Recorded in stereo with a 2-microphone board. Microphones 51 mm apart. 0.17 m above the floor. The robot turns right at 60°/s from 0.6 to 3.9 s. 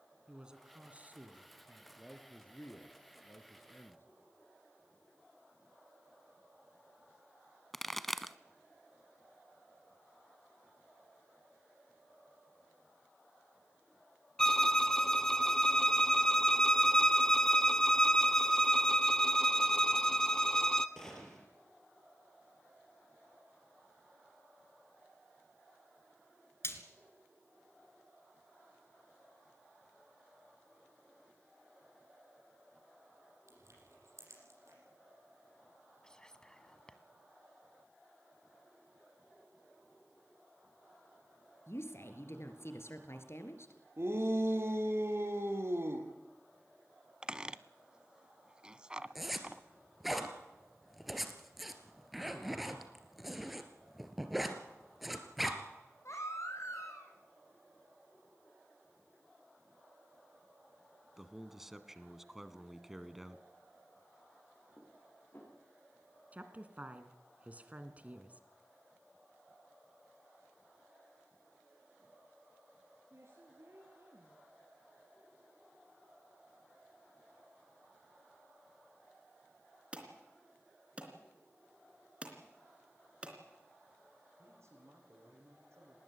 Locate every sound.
0.3 s a man speaking: 155° right, 2 m; by 1.9 s 80° right, 2 m
2.0 s a man speaking: 5° left, 3 m; by 4.0 s 125° left, 3 m
7.7 s a pop: 5° left (ahead or behind), 0.7 m
14.4 s a violin: 15° left (ahead or behind), 0.7 m
21.0 s a gunshot: 10° left (ahead or behind), 5 m
26.6 s frying: 60° left (ahead or behind), 2 m
33.5 s crushing: 75° right (ahead or behind), 6.5 m
36.0 s whispering: 15° left (ahead or behind), 1.1 m
41.7 s a woman speaking: 60° left (ahead or behind), 3 m
44.0 s a shout: 55° right (ahead or behind), 4 m
47.2 s a squeak: 20° right (ahead or behind), 0.6 m
49.1 s a zipper: centre (ahead or behind), 2 m
56.0 s a baby crying: 75° left (ahead or behind), 3.5 m
61.2 s a man speaking: 5° right (ahead or behind), 1.4 m
64.8 s dishes clattering: 40° left (ahead or behind), 9.5 m
66.3 s a woman speaking: 30° right (ahead or behind), 2 m
73.1 s a woman speaking: 60° right (ahead or behind), 3 m
79.9 s an alarm: 25° right (ahead or behind), 3.5 m
84.4 s a man speaking: 65° right (ahead or behind), 8 m